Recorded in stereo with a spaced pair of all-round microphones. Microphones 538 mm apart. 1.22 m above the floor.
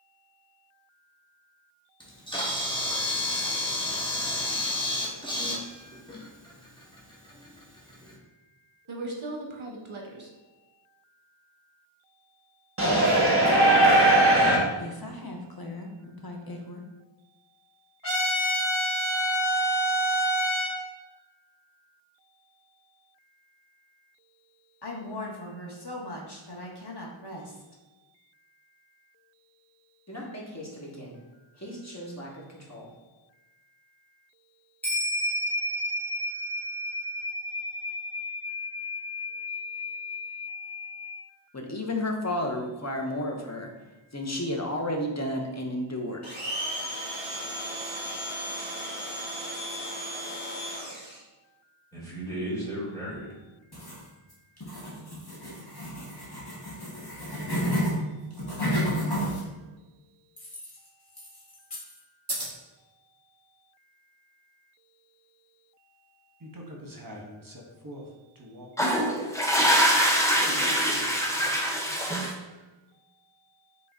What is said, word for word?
There were still the private letters. Yes, I have, Clara, replied Edward. I mourn for her so much that I cannot rest. Do not make haste to begin. Haste shows lack of control. Would even her father require more of her than she had already done and endured? In a few days, they were married. He took up his hat and set forth to walk.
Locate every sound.
2.0 s a camera shutter: 10° left (ahead or behind), 0.8 m
8.9 s a woman speaking: 65° right (ahead or behind), 0.8 m
12.8 s a shout: 25° right (ahead or behind), 1.4 m
14.8 s a woman speaking: 45° left (ahead or behind), 0.7 m
18.0 s a trumpet: 35° left (ahead or behind), 1.7 m
24.8 s a woman speaking: 45° left (ahead or behind), 0.9 m
30.1 s a man speaking: 30° left (ahead or behind), 0.9 m
34.8 s a bell: 5° left (ahead or behind), 0.9 m
41.5 s a man speaking: 30° left (ahead or behind), 0.5 m
46.2 s a blender: 40° left (ahead or behind), 1.7 m
51.9 s a man speaking: 5° left (ahead or behind), 1.9 m
53.7 s writing: 45° left (ahead or behind), 1.1 m
60.4 s keys jangling: 80° left, 1.2 m
62.3 s scissors: 30° right (ahead or behind), 1.6 m
66.4 s a man speaking: 40° right (ahead or behind), 0.7 m
68.8 s a toilet flushing: 5° left (ahead or behind), 0.5 m